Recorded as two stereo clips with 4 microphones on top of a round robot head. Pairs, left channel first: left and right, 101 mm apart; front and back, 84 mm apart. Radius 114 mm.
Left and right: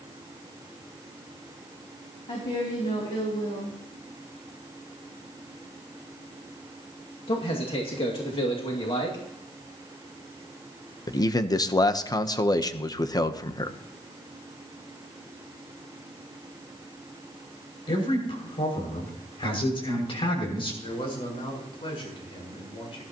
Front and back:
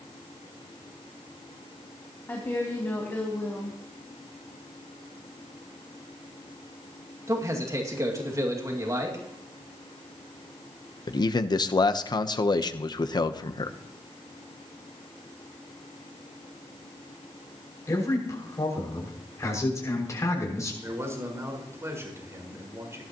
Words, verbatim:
I bear you no ill will. Don't hesitate to go to the village when you like. But even this last consolation was withheld from her. Every proverb has its antagonist. There was an amount of pleasure to him in watching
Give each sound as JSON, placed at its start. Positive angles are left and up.
{"t": 2.3, "sound": "a woman speaking", "azimuth_deg": 65, "distance_m": 3.5}
{"t": 7.3, "sound": "a man speaking", "azimuth_deg": 130, "distance_m": 2.5}
{"t": 11.1, "sound": "a man speaking", "azimuth_deg": 35, "distance_m": 1.0}
{"t": 17.9, "sound": "a man speaking", "azimuth_deg": 55, "distance_m": 6.0}
{"t": 20.8, "sound": "a man speaking", "azimuth_deg": 125, "distance_m": 5.0}